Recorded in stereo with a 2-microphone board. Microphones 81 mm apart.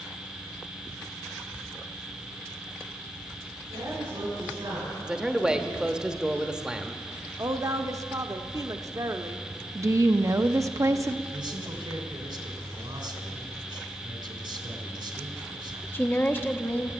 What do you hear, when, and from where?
3.7 s a woman speaking: 75° right (ahead or behind), 7 m
5.1 s a man speaking: 10° right (ahead or behind), 0.9 m
7.4 s a woman speaking: 45° right (ahead or behind), 0.9 m
9.8 s a woman speaking: 40° right (ahead or behind), 0.6 m
11.3 s a man speaking: 70° right (ahead or behind), 2.5 m
15.9 s a woman speaking: 25° left (ahead or behind), 0.9 m